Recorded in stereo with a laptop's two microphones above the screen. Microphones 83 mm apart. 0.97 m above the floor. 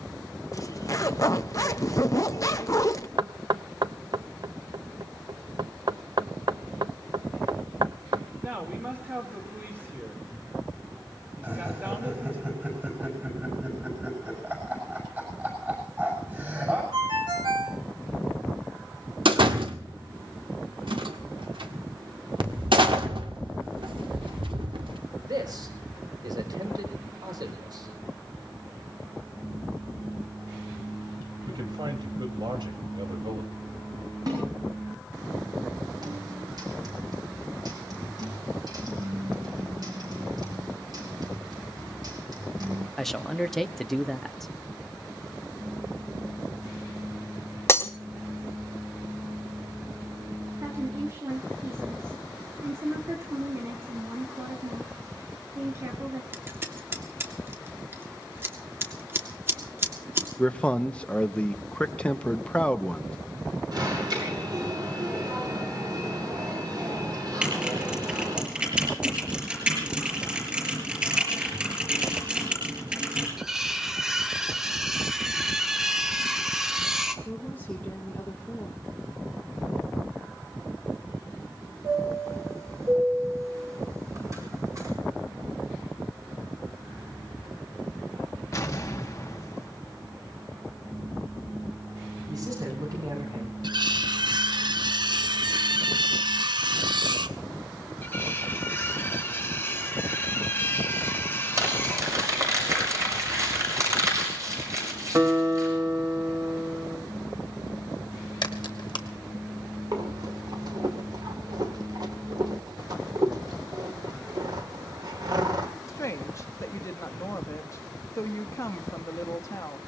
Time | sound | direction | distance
0.5 | a zipper | 40° left (ahead or behind) | 0.9 m
3.2 | knocking | 60° right (ahead or behind) | 0.6 m
8.4 | a man speaking | 25° right (ahead or behind) | 3.5 m
11.4 | laughter | 20° right (ahead or behind) | 6 m
16.9 | a ringtone | 65° right (ahead or behind) | 3.5 m
19.2 | a door slam | 85° right | 1.5 m
25.2 | a man speaking | 55° right (ahead or behind) | 5.5 m
31.4 | a man speaking | 70° right (ahead or behind) | 4.5 m
34.3 | a snare drum | 50° right (ahead or behind) | 9.5 m
36.0 | a guitar | 55° right (ahead or behind) | 4.5 m
43.0 | a man speaking | 5° left (ahead or behind) | 1.4 m
47.7 | breaking glass | 30° left (ahead or behind) | 1.0 m
50.6 | a woman speaking | 35° right (ahead or behind) | 3.5 m
56.3 | scissors | 30° right (ahead or behind) | 2.0 m
60.4 | a man speaking | 15° left (ahead or behind) | 1.3 m
63.7 | an alarm | 55° right (ahead or behind) | 7.5 m
67.4 | typing on a keyboard | 15° right (ahead or behind) | 5.5 m
73.4 | cutlery clinking | 5° right (ahead or behind) | 0.9 m
77.2 | a woman speaking | 25° left (ahead or behind) | 2.5 m
81.8 | a chime | 40° right (ahead or behind) | 5 m
88.5 | an explosion | 40° left (ahead or behind) | 1.6 m
92.3 | a man speaking | 50° right (ahead or behind) | 7 m
93.6 | cutlery clinking | 65° right (ahead or behind) | 0.7 m
98.0 | cutlery clinking | 25° left (ahead or behind) | 0.9 m
101.6 | crumpling | 40° right (ahead or behind) | 6 m
105.2 | a guitar | 40° right (ahead or behind) | 3.5 m
108.4 | a crack | 65° left (ahead or behind) | 1.4 m
109.9 | breathing | 55° right (ahead or behind) | 2.5 m
115.9 | a woman speaking | 40° left (ahead or behind) | 1.1 m